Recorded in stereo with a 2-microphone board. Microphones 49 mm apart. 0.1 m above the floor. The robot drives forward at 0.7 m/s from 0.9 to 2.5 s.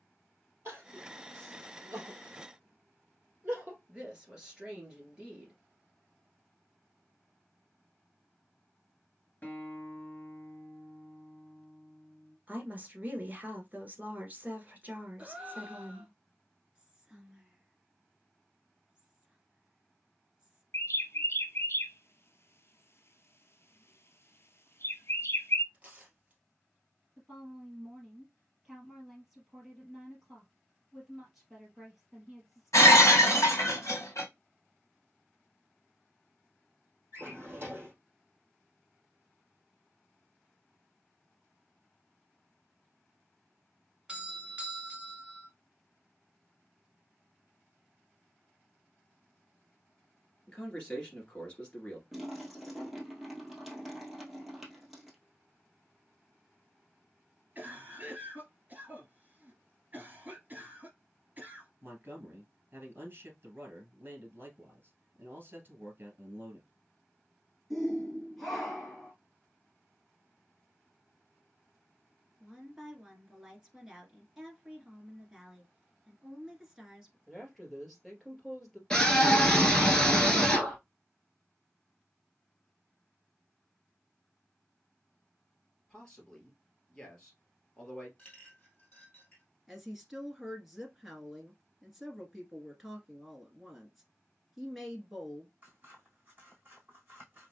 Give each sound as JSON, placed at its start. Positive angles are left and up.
{"t": 0.7, "sound": "crying", "side_deg": -50, "distance_m": 2.5}
{"t": 3.9, "sound": "a woman speaking", "side_deg": -15, "distance_m": 2.0}
{"t": 9.4, "sound": "a guitar", "side_deg": 35, "distance_m": 1.2}
{"t": 12.5, "sound": "a woman speaking", "side_deg": -35, "distance_m": 1.3}
{"t": 15.2, "sound": "a gasp", "side_deg": -25, "distance_m": 1.7}
{"t": 16.8, "sound": "whispering", "side_deg": -15, "distance_m": 1.1}
{"t": 20.7, "sound": "a bird", "side_deg": 55, "distance_m": 0.6}
{"t": 25.7, "sound": "tearing paper", "side_deg": -25, "distance_m": 1.6}
{"t": 27.2, "sound": "a woman speaking", "side_deg": -5, "distance_m": 3.0}
{"t": 32.7, "sound": "breaking glass", "side_deg": 75, "distance_m": 1.3}
{"t": 37.1, "sound": "a drawer", "side_deg": -45, "distance_m": 2.0}
{"t": 44.1, "sound": "a doorbell", "side_deg": -20, "distance_m": 1.9}
{"t": 50.5, "sound": "a man speaking", "side_deg": 15, "distance_m": 1.8}
{"t": 52.1, "sound": "a splash", "side_deg": -5, "distance_m": 1.8}
{"t": 57.5, "sound": "a cough", "side_deg": -30, "distance_m": 1.6}
{"t": 61.8, "sound": "a man speaking", "side_deg": -40, "distance_m": 1.7}
{"t": 67.7, "sound": "a shout", "side_deg": 0, "distance_m": 1.1}
{"t": 72.4, "sound": "a woman speaking", "side_deg": -10, "distance_m": 1.4}
{"t": 77.3, "sound": "a woman speaking", "side_deg": 5, "distance_m": 2.0}
{"t": 78.9, "sound": "a scream", "side_deg": 15, "distance_m": 1.4}
{"t": 85.9, "sound": "a man speaking", "side_deg": 15, "distance_m": 1.8}
{"t": 88.2, "sound": "a clink", "side_deg": 30, "distance_m": 1.8}
{"t": 89.7, "sound": "a woman speaking", "side_deg": -5, "distance_m": 1.1}
{"t": 95.6, "sound": "scissors", "side_deg": -30, "distance_m": 3.0}